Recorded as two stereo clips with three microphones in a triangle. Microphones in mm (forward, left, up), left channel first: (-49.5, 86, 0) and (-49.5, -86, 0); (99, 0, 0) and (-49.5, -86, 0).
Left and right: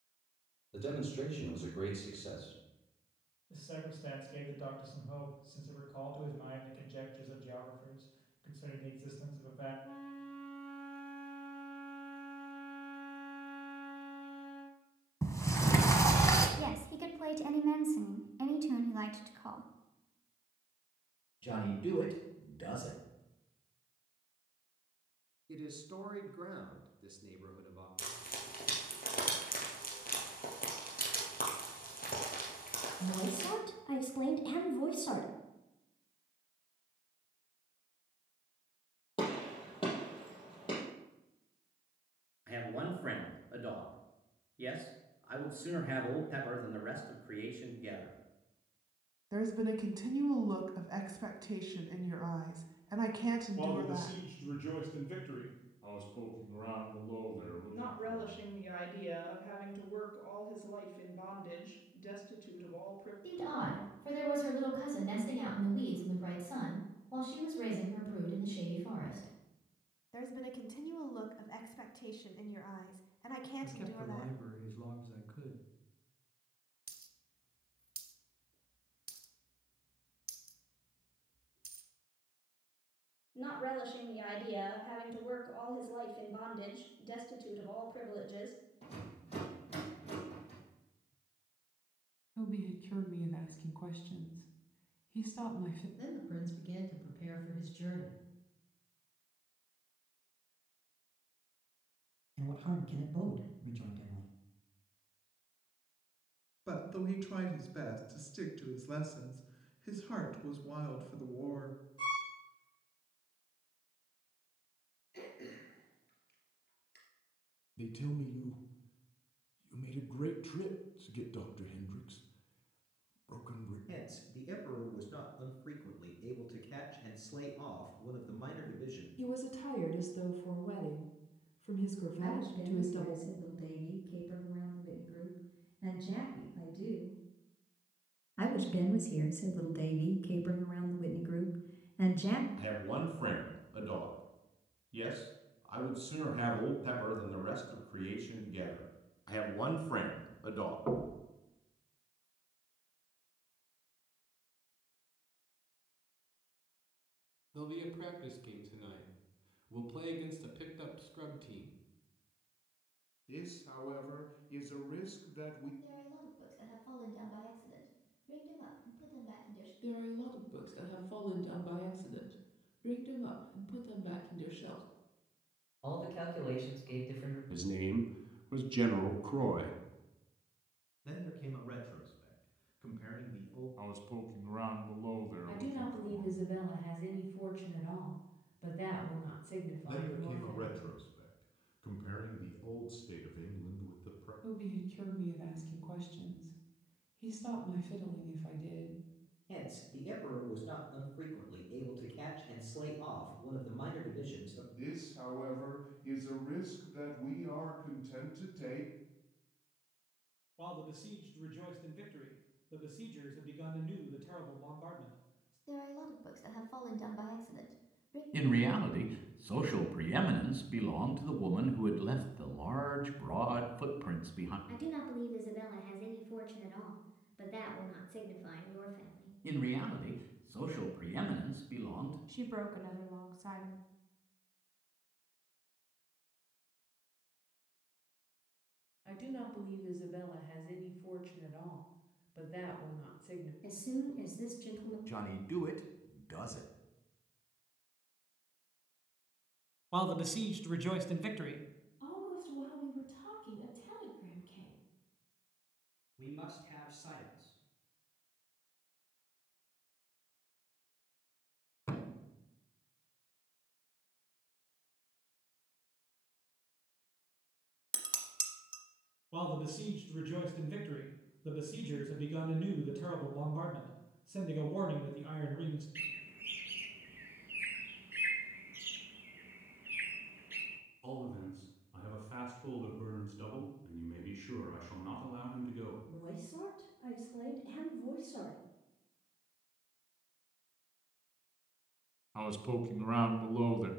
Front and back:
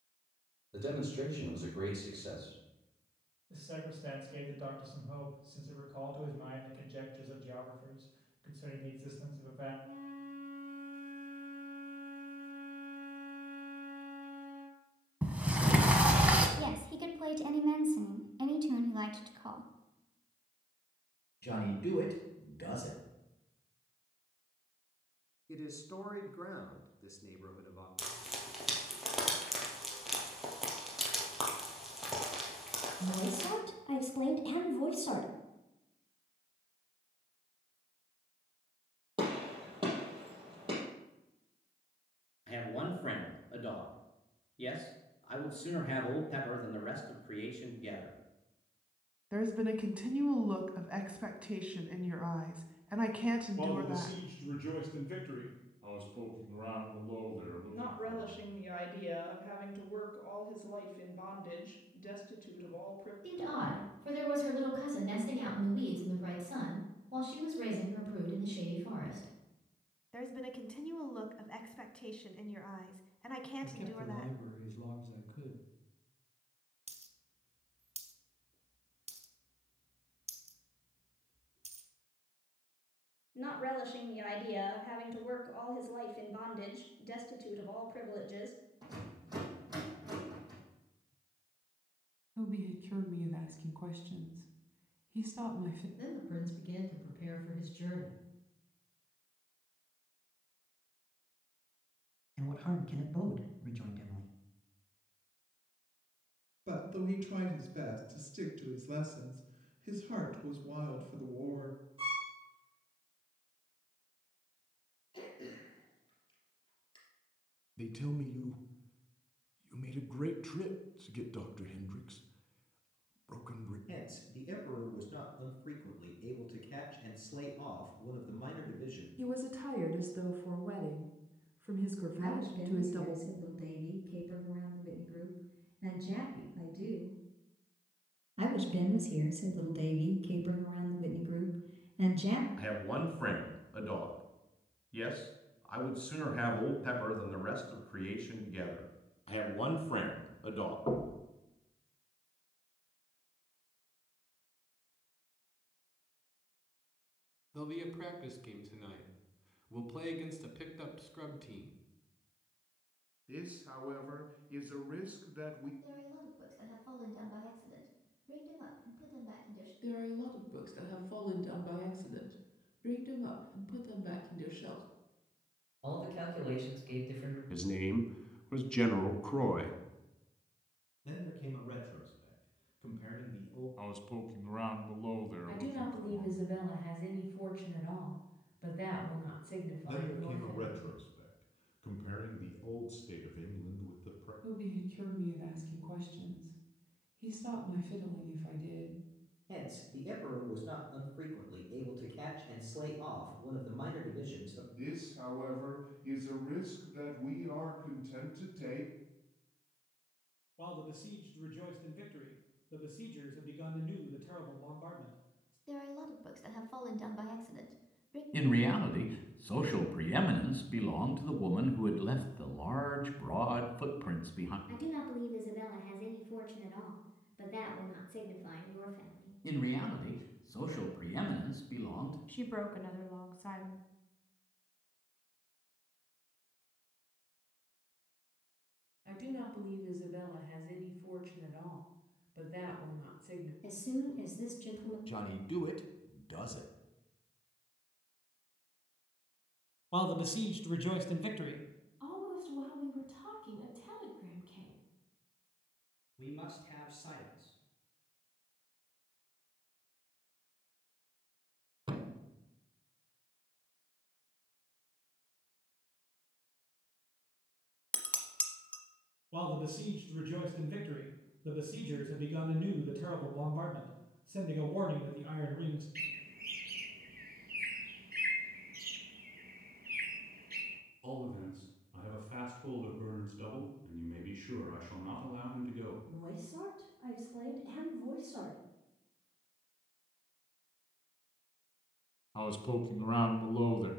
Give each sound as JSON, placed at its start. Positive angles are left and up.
{"t": 0.7, "sound": "a man speaking", "azimuth_deg": 145, "distance_m": 5.5}
{"t": 3.5, "sound": "a man speaking", "azimuth_deg": 150, "distance_m": 5.5}
{"t": 9.8, "sound": "a flute", "azimuth_deg": 175, "distance_m": 1.0}
{"t": 15.2, "sound": "a sliding door", "azimuth_deg": 140, "distance_m": 1.3}
{"t": 16.6, "sound": "a woman speaking", "azimuth_deg": -140, "distance_m": 1.1}
{"t": 21.4, "sound": "a man speaking", "azimuth_deg": 30, "distance_m": 3.5}
{"t": 25.5, "sound": "a man speaking", "azimuth_deg": -35, "distance_m": 1.5}
{"t": 28.0, "sound": "frying", "azimuth_deg": 120, "distance_m": 2.0}
{"t": 33.0, "sound": "a woman speaking", "azimuth_deg": 50, "distance_m": 1.6}
{"t": 39.2, "sound": "a gunshot", "azimuth_deg": 150, "distance_m": 4.5}
{"t": 42.5, "sound": "a man speaking", "azimuth_deg": -15, "distance_m": 3.0}
{"t": 49.3, "sound": "a woman speaking", "azimuth_deg": -80, "distance_m": 1.1}
{"t": 53.6, "sound": "a man speaking", "azimuth_deg": 50, "distance_m": 3.0}
{"t": 55.8, "sound": "a man speaking", "azimuth_deg": 155, "distance_m": 3.5}
{"t": 57.7, "sound": "a woman speaking", "azimuth_deg": 60, "distance_m": 3.0}
{"t": 63.2, "sound": "a woman speaking", "azimuth_deg": 165, "distance_m": 5.5}
{"t": 70.1, "sound": "a woman speaking", "azimuth_deg": 105, "distance_m": 1.0}
{"t": 73.6, "sound": "a man speaking", "azimuth_deg": 15, "distance_m": 1.7}
{"t": 76.9, "sound": "a dropped coin", "azimuth_deg": -105, "distance_m": 1.1}
{"t": 83.3, "sound": "a woman speaking", "azimuth_deg": 30, "distance_m": 3.0}
{"t": 88.8, "sound": "a rattle", "azimuth_deg": 145, "distance_m": 4.0}
{"t": 92.4, "sound": "a woman speaking", "azimuth_deg": 150, "distance_m": 1.4}
{"t": 96.0, "sound": "a woman speaking", "azimuth_deg": 20, "distance_m": 3.0}
{"t": 102.4, "sound": "a man speaking", "azimuth_deg": -55, "distance_m": 2.0}
{"t": 106.7, "sound": "a woman speaking", "azimuth_deg": 180, "distance_m": 2.5}
{"t": 112.0, "sound": "a violin", "azimuth_deg": 155, "distance_m": 5.5}
{"t": 115.1, "sound": "throat clearing", "azimuth_deg": 90, "distance_m": 3.0}
{"t": 117.8, "sound": "a man speaking", "azimuth_deg": 115, "distance_m": 1.2}
{"t": 123.9, "sound": "a man speaking", "azimuth_deg": 25, "distance_m": 2.5}
{"t": 129.2, "sound": "a woman speaking", "azimuth_deg": 135, "distance_m": 1.9}
{"t": 132.2, "sound": "a woman speaking", "azimuth_deg": -170, "distance_m": 3.0}
{"t": 138.4, "sound": "a woman speaking", "azimuth_deg": 165, "distance_m": 2.0}
{"t": 142.6, "sound": "a man speaking", "azimuth_deg": -50, "distance_m": 2.0}
{"t": 149.3, "sound": "a man speaking", "azimuth_deg": 45, "distance_m": 1.4}
{"t": 150.9, "sound": "knocking", "azimuth_deg": -10, "distance_m": 1.3}
{"t": 157.5, "sound": "a man speaking", "azimuth_deg": -60, "distance_m": 1.6}
{"t": 163.3, "sound": "a man speaking", "azimuth_deg": 130, "distance_m": 1.7}
{"t": 165.8, "sound": "a woman speaking", "azimuth_deg": 140, "distance_m": 5.5}
{"t": 169.8, "sound": "a woman speaking", "azimuth_deg": 45, "distance_m": 2.0}
{"t": 175.8, "sound": "a man speaking", "azimuth_deg": 175, "distance_m": 5.0}
{"t": 177.5, "sound": "a man speaking", "azimuth_deg": -50, "distance_m": 1.2}
{"t": 181.1, "sound": "a man speaking", "azimuth_deg": 10, "distance_m": 1.8}
{"t": 183.8, "sound": "a man speaking", "azimuth_deg": -55, "distance_m": 1.0}
{"t": 185.5, "sound": "a woman speaking", "azimuth_deg": 50, "distance_m": 3.5}
{"t": 189.9, "sound": "a man speaking", "azimuth_deg": 50, "distance_m": 1.5}
{"t": 194.4, "sound": "a woman speaking", "azimuth_deg": 180, "distance_m": 4.0}
{"t": 199.5, "sound": "a man speaking", "azimuth_deg": 140, "distance_m": 5.5}
{"t": 204.8, "sound": "a man speaking", "azimuth_deg": -175, "distance_m": 3.5}
{"t": 210.6, "sound": "a man speaking", "azimuth_deg": -5, "distance_m": 3.0}
{"t": 215.7, "sound": "a woman speaking", "azimuth_deg": 115, "distance_m": 1.1}
{"t": 218.3, "sound": "a man speaking", "azimuth_deg": -30, "distance_m": 1.1}
{"t": 224.7, "sound": "a woman speaking", "azimuth_deg": 5, "distance_m": 3.5}
{"t": 229.4, "sound": "a man speaking", "azimuth_deg": -25, "distance_m": 1.6}
{"t": 232.3, "sound": "a woman speaking", "azimuth_deg": -45, "distance_m": 1.3}
{"t": 239.1, "sound": "a woman speaking", "azimuth_deg": -175, "distance_m": 3.0}
{"t": 243.6, "sound": "a woman speaking", "azimuth_deg": 70, "distance_m": 3.0}
{"t": 245.1, "sound": "a man speaking", "azimuth_deg": 30, "distance_m": 1.1}
{"t": 249.9, "sound": "a man speaking", "azimuth_deg": 0, "distance_m": 1.2}
{"t": 252.0, "sound": "a woman speaking", "azimuth_deg": 130, "distance_m": 4.5}
{"t": 256.2, "sound": "a man speaking", "azimuth_deg": -25, "distance_m": 3.5}
{"t": 261.9, "sound": "a thud", "azimuth_deg": 160, "distance_m": 0.9}
{"t": 267.9, "sound": "dishes clattering", "azimuth_deg": -45, "distance_m": 1.1}
{"t": 269.3, "sound": "a man speaking", "azimuth_deg": -175, "distance_m": 4.5}
{"t": 275.9, "sound": "a bird", "azimuth_deg": -165, "distance_m": 1.0}
{"t": 281.0, "sound": "a man speaking", "azimuth_deg": -155, "distance_m": 2.0}
{"t": 286.0, "sound": "a woman speaking", "azimuth_deg": 145, "distance_m": 5.0}
{"t": 292.4, "sound": "a man speaking", "azimuth_deg": -5, "distance_m": 1.2}